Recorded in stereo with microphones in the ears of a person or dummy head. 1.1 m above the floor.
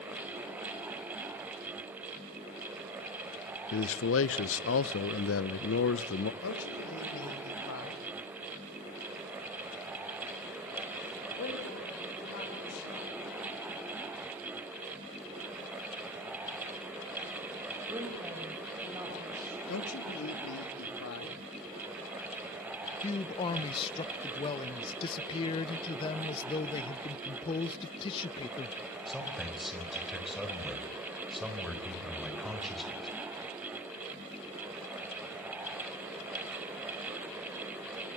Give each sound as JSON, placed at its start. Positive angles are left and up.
{"t": 3.7, "sound": "a man speaking", "side_deg": 60, "distance_m": 0.8}
{"t": 6.4, "sound": "a man speaking", "side_deg": 85, "distance_m": 4.5}
{"t": 11.4, "sound": "a woman speaking", "side_deg": 55, "distance_m": 5.0}
{"t": 17.9, "sound": "a woman speaking", "side_deg": -20, "distance_m": 4.5}
{"t": 19.7, "sound": "a man speaking", "side_deg": 75, "distance_m": 2.5}
{"t": 23.0, "sound": "a man speaking", "side_deg": 25, "distance_m": 0.7}
{"t": 29.1, "sound": "a man speaking", "side_deg": -5, "distance_m": 4.0}